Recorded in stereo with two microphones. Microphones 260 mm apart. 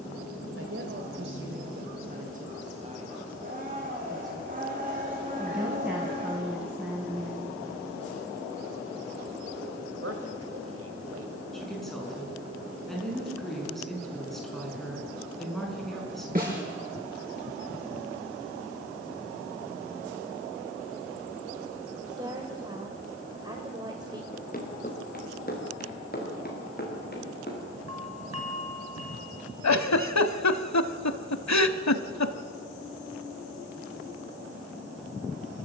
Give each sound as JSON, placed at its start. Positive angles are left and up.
{"t": 0.6, "sound": "a woman speaking", "side_deg": -55, "distance_m": 2.5}
{"t": 3.4, "sound": "a blender", "side_deg": -30, "distance_m": 4.5}
{"t": 5.4, "sound": "a woman speaking", "side_deg": -5, "distance_m": 3.5}
{"t": 10.0, "sound": "a man speaking", "side_deg": -60, "distance_m": 2.5}
{"t": 11.5, "sound": "a woman speaking", "side_deg": 0, "distance_m": 5.5}
{"t": 16.4, "sound": "a snare drum", "side_deg": -30, "distance_m": 6.5}
{"t": 22.1, "sound": "a woman speaking", "side_deg": -15, "distance_m": 1.5}
{"t": 24.3, "sound": "running footsteps", "side_deg": 30, "distance_m": 3.5}
{"t": 27.9, "sound": "a doorbell", "side_deg": -70, "distance_m": 3.5}
{"t": 29.6, "sound": "a giggle", "side_deg": 85, "distance_m": 0.9}